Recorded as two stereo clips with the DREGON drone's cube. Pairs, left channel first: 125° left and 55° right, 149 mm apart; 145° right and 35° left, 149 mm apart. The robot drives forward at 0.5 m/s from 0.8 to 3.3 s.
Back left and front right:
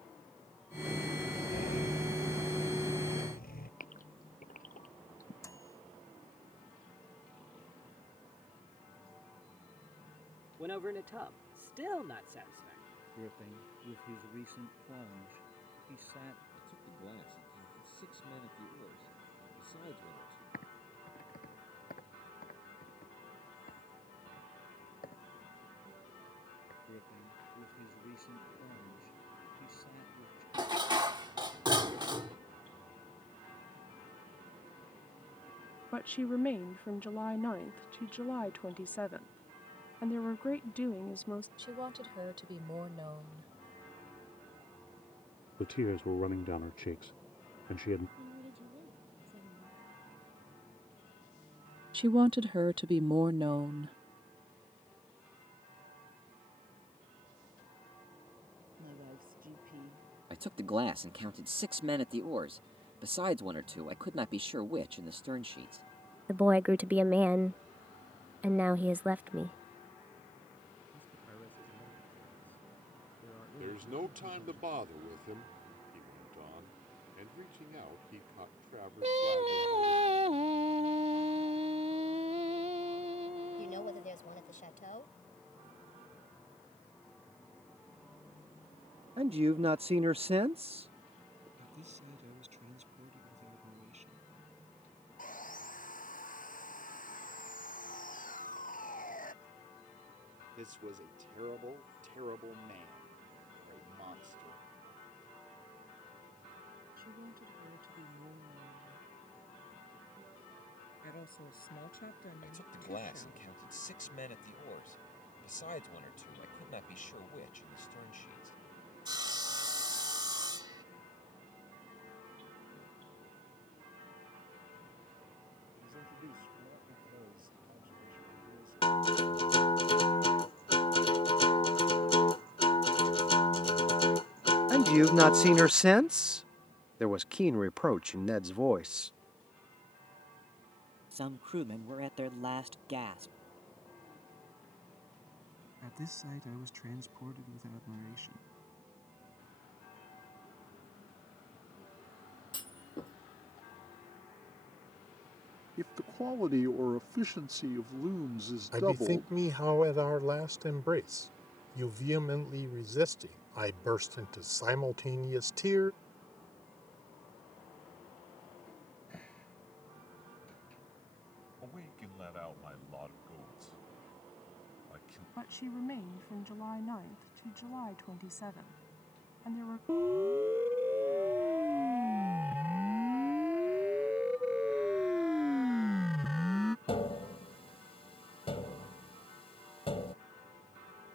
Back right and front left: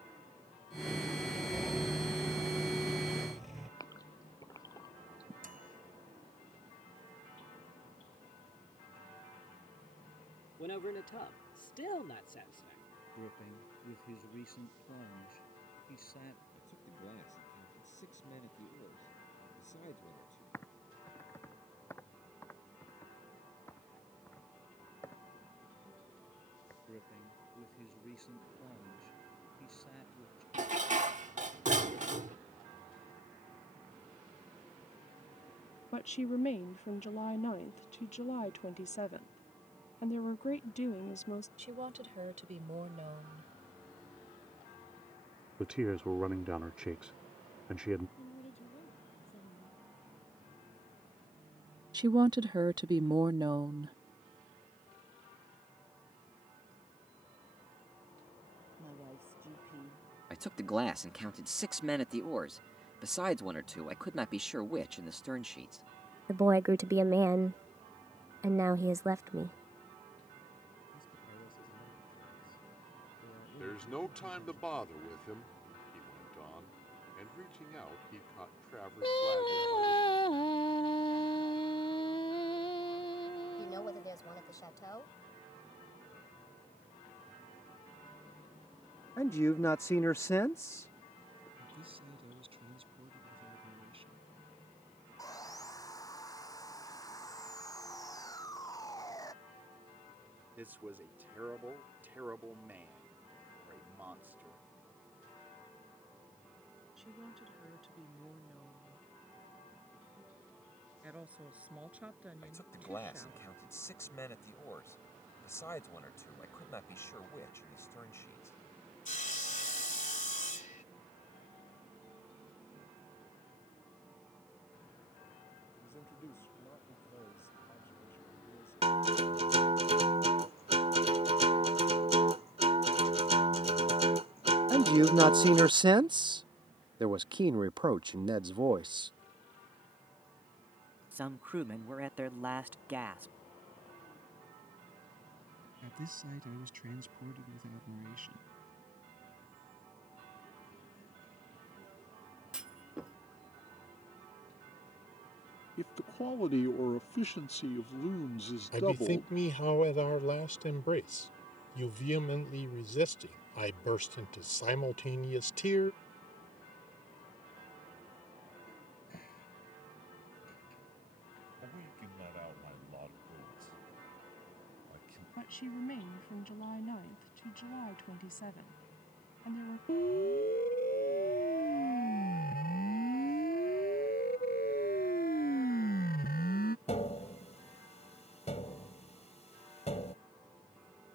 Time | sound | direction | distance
1.5 | a sliding door | 120° left | ?
3.8 | a gasp | 150° left | ?
5.4 | a microwave | 55° left | ?
10.6 | a man speaking | 130° right | ?
13.2 | a man speaking | 135° right | ?
16.6 | a man speaking | straight behind | ?
20.5 | typing on a keyboard | 140° left | ?
26.9 | a man speaking | 130° left | ?
30.5 | dishes clattering | 5° left | ?
35.9 | a woman speaking | 160° right | ?
41.6 | a woman speaking | straight ahead | ?
45.6 | a man speaking | 115° left | ?
48.2 | a woman speaking | 105° right | ?
51.9 | a woman speaking | 15° right | ?
58.8 | a woman speaking | 40° right | ?
60.3 | a man speaking | 50° right | ?
66.3 | a woman speaking | 5° left | ?
70.9 | a man speaking | 160° right | ?
73.6 | a man speaking | 60° right | ?
79.0 | singing | 95° right | ?
83.6 | a woman speaking | 150° left | ?
89.2 | a man speaking | 80° right | ?
91.6 | a man speaking | 15° right | ?
95.2 | sawing | 150° left | ?
100.6 | a man speaking | 40° right | ?
107.0 | a woman speaking | 55° right | ?
111.0 | a woman speaking | 115° left | ?
112.4 | a man speaking | 145° left | ?
119.0 | sawing | 115° right | ?
125.8 | a man speaking | 70° right | ?
128.8 | a guitar | 75° left | ?
134.7 | a man speaking | 25° left | ?
141.1 | a man speaking | 40° right | ?
145.8 | a man speaking | 15° left | ?
152.5 | a clunk | 115° left | ?
155.8 | a man speaking | 115° right | ?
158.7 | a man speaking | 120° right | ?
168.7 | a cupboard door | 155° right | ?
171.6 | a man speaking | 30° left | ?
175.4 | a woman speaking | 165° right | ?
179.9 | a siren | 130° right | ?
186.9 | tapping | 175° left | ?